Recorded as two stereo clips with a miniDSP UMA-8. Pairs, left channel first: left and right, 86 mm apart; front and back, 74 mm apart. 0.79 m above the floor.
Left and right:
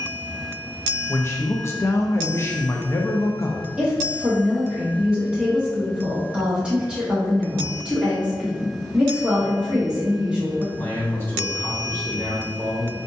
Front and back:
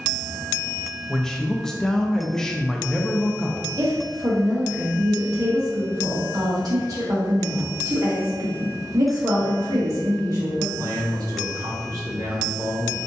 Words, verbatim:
When she looks down, I wish she might never look up. If for vanilla cream, use a tablespoonful of tincture of vanilla, two eggs beaten. Mix well and freeze in the usual way. The plan was to accomplish the downfall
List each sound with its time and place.
1.1 s a man speaking: 75° left, 0.6 m
3.8 s a woman speaking: 165° right, 1.7 m
10.8 s a man speaking: 150° left, 2.0 m